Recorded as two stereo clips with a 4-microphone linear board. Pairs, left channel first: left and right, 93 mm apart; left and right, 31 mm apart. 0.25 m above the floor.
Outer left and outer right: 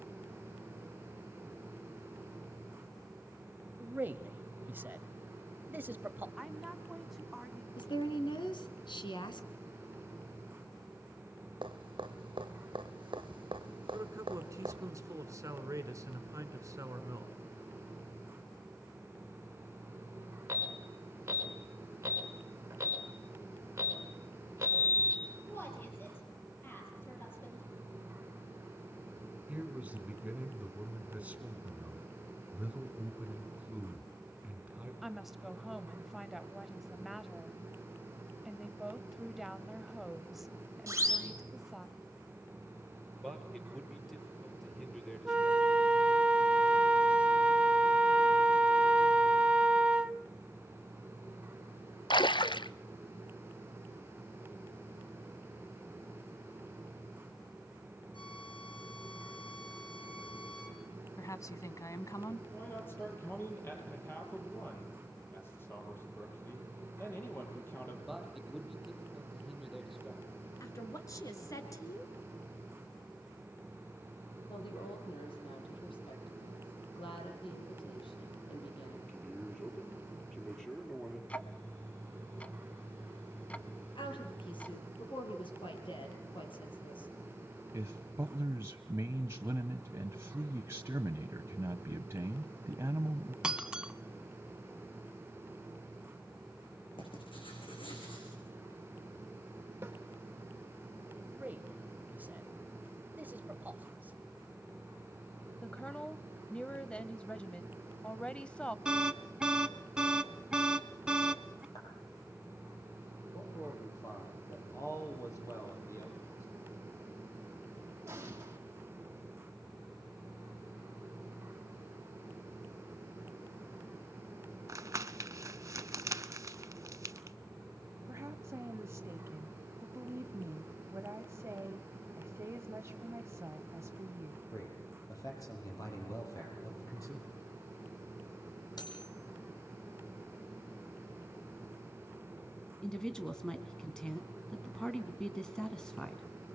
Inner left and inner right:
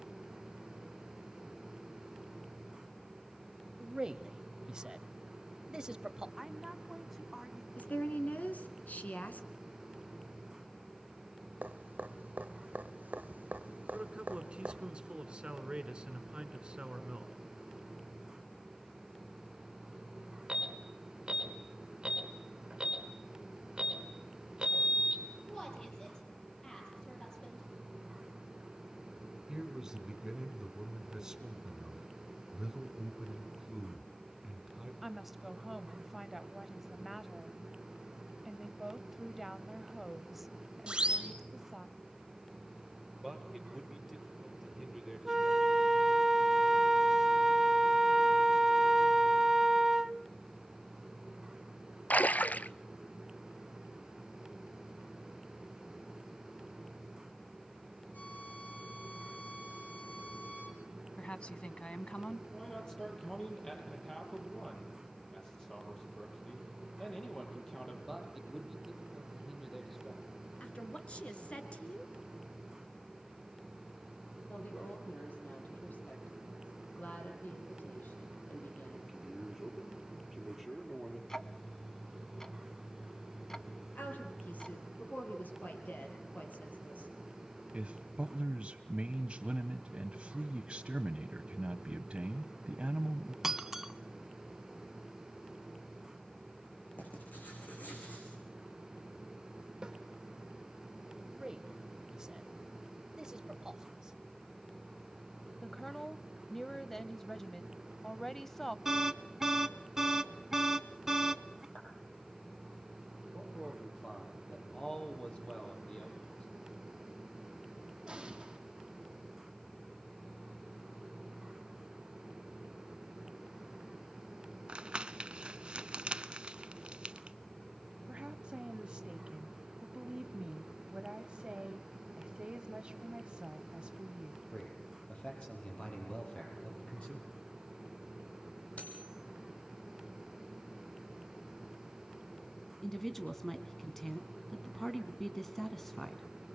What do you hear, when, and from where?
3.8 s a man speaking: 25° right (ahead or behind), 0.9 m
6.4 s a woman speaking: 5° right (ahead or behind), 2 m
7.8 s a woman speaking: 65° left (ahead or behind), 2.5 m
11.6 s dripping: 80° right, 1.7 m
13.9 s a man speaking: 40° right (ahead or behind), 3 m
20.5 s an alarm: 30° right (ahead or behind), 3.5 m
25.4 s a woman speaking: 25° left (ahead or behind), 7.5 m
29.5 s a man speaking: 20° right (ahead or behind), 3 m
35.0 s a woman speaking: 5° right (ahead or behind), 1.2 m
40.9 s a siren: 35° right (ahead or behind), 3.5 m
43.2 s a man speaking: centre (ahead or behind), 5 m
45.2 s a flute: 15° right (ahead or behind), 0.7 m
52.1 s a splash: 70° left (ahead or behind), 0.6 m
58.1 s a violin: 75° left (ahead or behind), 4.5 m
61.2 s a woman speaking: 40° left (ahead or behind), 1.7 m
62.5 s a man speaking: 25° left (ahead or behind), 8.5 m
68.1 s a man speaking: centre (ahead or behind), 10 m
70.6 s a woman speaking: 40° left (ahead or behind), 4 m
74.5 s a woman speaking: 80° left, 10 m
79.1 s a man speaking: 5° left (ahead or behind), 5.5 m
81.3 s ticking: 15° left (ahead or behind), 1.2 m
84.0 s a woman speaking: 80° left, 7.5 m
87.7 s a man speaking: 35° right (ahead or behind), 1.1 m
93.4 s breaking glass: 10° right (ahead or behind), 1.0 m
97.0 s writing: 90° left, 8.5 m
99.8 s a snare drum: 25° right (ahead or behind), 4.5 m
101.2 s a man speaking: 20° right (ahead or behind), 1.5 m
105.6 s a woman speaking: 15° left (ahead or behind), 1.0 m
108.8 s an alarm: 10° right (ahead or behind), 1.3 m
111.8 s a clap: 45° left (ahead or behind), 6.5 m
113.3 s a man speaking: 35° left (ahead or behind), 8 m
118.1 s an explosion: 30° right (ahead or behind), 3 m
124.7 s crumpling: 40° right (ahead or behind), 0.8 m
128.1 s a woman speaking: 35° right (ahead or behind), 1.1 m
134.5 s a man speaking: 40° left (ahead or behind), 10 m
138.8 s cutlery clinking: 55° left (ahead or behind), 5.5 m
142.8 s a woman speaking: 10° left (ahead or behind), 2.0 m